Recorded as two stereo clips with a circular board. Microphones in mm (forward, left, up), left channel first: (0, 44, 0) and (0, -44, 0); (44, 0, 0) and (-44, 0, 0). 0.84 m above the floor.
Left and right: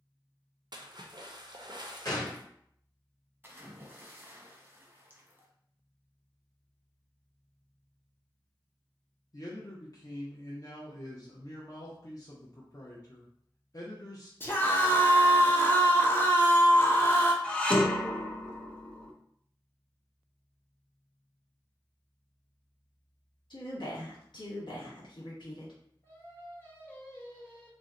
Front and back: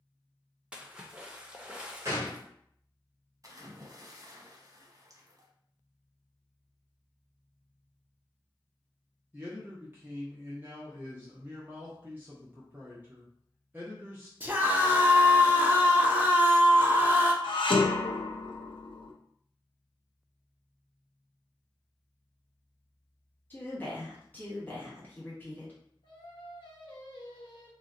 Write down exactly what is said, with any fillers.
The editor became, and now is, a mere mouthpiece of the proprietor. Editors... Too bad, too bad, he repeated.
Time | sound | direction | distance
0.7 | a splash | 105° right | 0.5 m
2.0 | a gunshot | 130° left | 1.3 m
3.4 | a splash | 150° right | 0.8 m
9.3 | a man speaking | 120° left | 0.7 m
14.4 | a scream | 135° left | 0.6 m
17.4 | dishes clattering | 15° left | 0.5 m
23.5 | a woman speaking | 65° left | 1.4 m
26.0 | singing | 25° left | 1.0 m